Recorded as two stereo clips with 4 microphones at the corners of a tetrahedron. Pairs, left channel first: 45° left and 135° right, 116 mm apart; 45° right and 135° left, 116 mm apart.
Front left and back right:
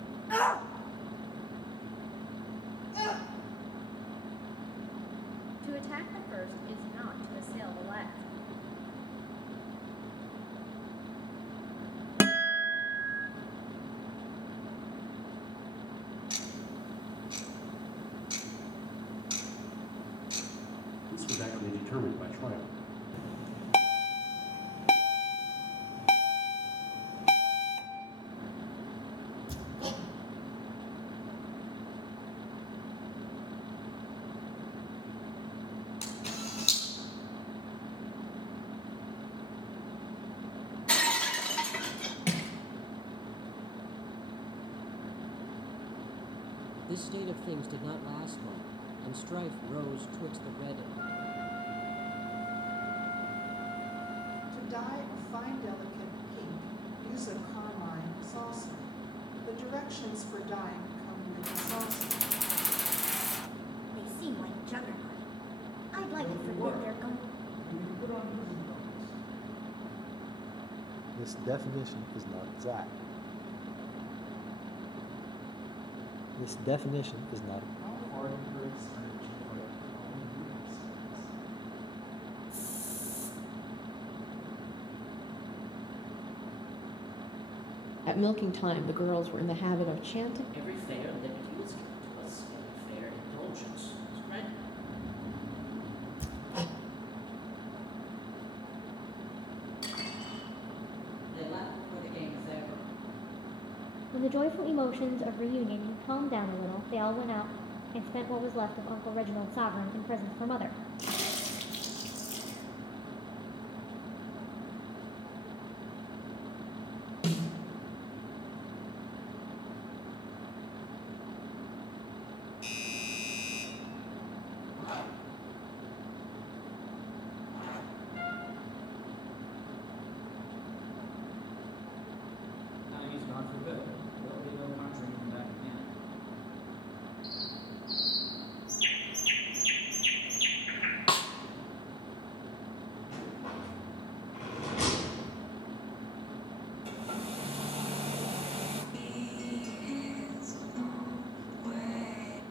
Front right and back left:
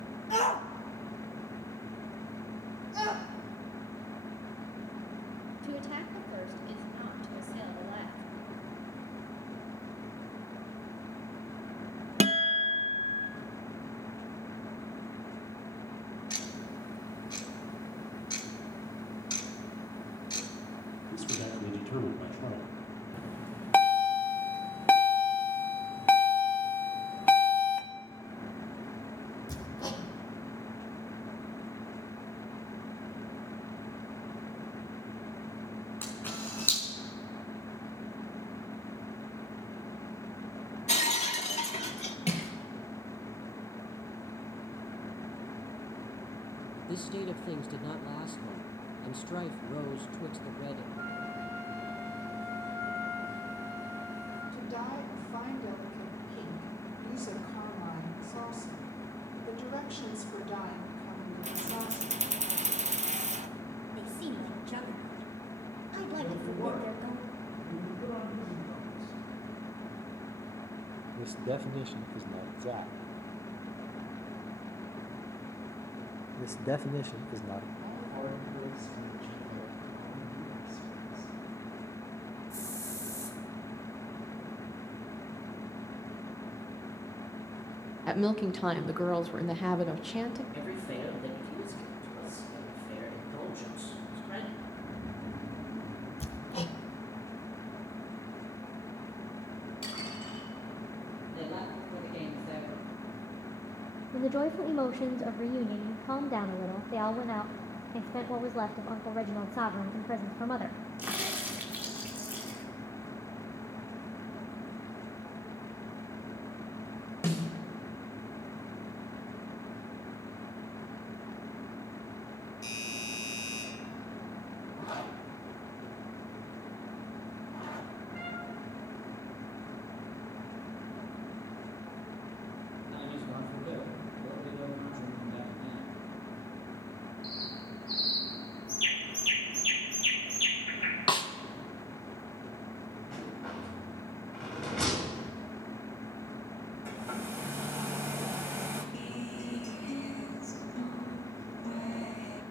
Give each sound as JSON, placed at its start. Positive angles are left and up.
{"t": 0.3, "sound": "a shout", "azimuth_deg": -30, "distance_m": 1.2}
{"t": 5.6, "sound": "a woman speaking", "azimuth_deg": 155, "distance_m": 1.9}
{"t": 12.2, "sound": "a guitar", "azimuth_deg": 155, "distance_m": 0.5}
{"t": 16.3, "sound": "ticking", "azimuth_deg": -95, "distance_m": 3.0}
{"t": 21.1, "sound": "a man speaking", "azimuth_deg": -25, "distance_m": 2.5}
{"t": 23.1, "sound": "a bell", "azimuth_deg": 30, "distance_m": 1.2}
{"t": 29.5, "sound": "hammering", "azimuth_deg": -100, "distance_m": 2.0}
{"t": 36.0, "sound": "a camera shutter", "azimuth_deg": 30, "distance_m": 5.0}
{"t": 40.9, "sound": "breaking glass", "azimuth_deg": -35, "distance_m": 1.5}
{"t": 42.3, "sound": "crushing", "azimuth_deg": -25, "distance_m": 3.5}
{"t": 46.8, "sound": "a man speaking", "azimuth_deg": -90, "distance_m": 0.7}
{"t": 51.0, "sound": "a flute", "azimuth_deg": 75, "distance_m": 10.0}
{"t": 54.5, "sound": "a woman speaking", "azimuth_deg": -10, "distance_m": 4.0}
{"t": 61.4, "sound": "keys jangling", "azimuth_deg": 135, "distance_m": 0.7}
{"t": 64.0, "sound": "a woman speaking", "azimuth_deg": 145, "distance_m": 3.0}
{"t": 66.2, "sound": "a woman speaking", "azimuth_deg": 0, "distance_m": 6.0}
{"t": 71.2, "sound": "a man speaking", "azimuth_deg": 170, "distance_m": 0.8}
{"t": 76.4, "sound": "a man speaking", "azimuth_deg": 25, "distance_m": 0.5}
{"t": 77.8, "sound": "a man speaking", "azimuth_deg": 115, "distance_m": 9.0}
{"t": 82.5, "sound": "a hiss", "azimuth_deg": 20, "distance_m": 2.5}
{"t": 88.1, "sound": "a woman speaking", "azimuth_deg": 50, "distance_m": 1.2}
{"t": 90.5, "sound": "a man speaking", "azimuth_deg": 25, "distance_m": 3.5}
{"t": 94.5, "sound": "snoring", "azimuth_deg": -5, "distance_m": 9.0}
{"t": 96.2, "sound": "hammering", "azimuth_deg": -65, "distance_m": 1.0}
{"t": 99.8, "sound": "dishes clattering", "azimuth_deg": -5, "distance_m": 9.5}
{"t": 101.3, "sound": "a woman speaking", "azimuth_deg": 70, "distance_m": 9.0}
{"t": 104.1, "sound": "a woman speaking", "azimuth_deg": 20, "distance_m": 0.8}
{"t": 111.0, "sound": "a crack", "azimuth_deg": 60, "distance_m": 2.5}
{"t": 117.2, "sound": "a snare drum", "azimuth_deg": 25, "distance_m": 3.5}
{"t": 122.6, "sound": "a doorbell", "azimuth_deg": 15, "distance_m": 5.0}
{"t": 124.8, "sound": "a zipper", "azimuth_deg": 5, "distance_m": 2.0}
{"t": 128.1, "sound": "a trumpet", "azimuth_deg": 50, "distance_m": 6.0}
{"t": 132.9, "sound": "a man speaking", "azimuth_deg": 95, "distance_m": 8.5}
{"t": 137.2, "sound": "a bird", "azimuth_deg": -5, "distance_m": 4.0}
{"t": 141.1, "sound": "a snare drum", "azimuth_deg": 5, "distance_m": 1.2}
{"t": 143.1, "sound": "a rattle", "azimuth_deg": 40, "distance_m": 8.0}
{"t": 146.8, "sound": "a hair dryer", "azimuth_deg": -155, "distance_m": 2.5}
{"t": 148.9, "sound": "a guitar", "azimuth_deg": -50, "distance_m": 1.3}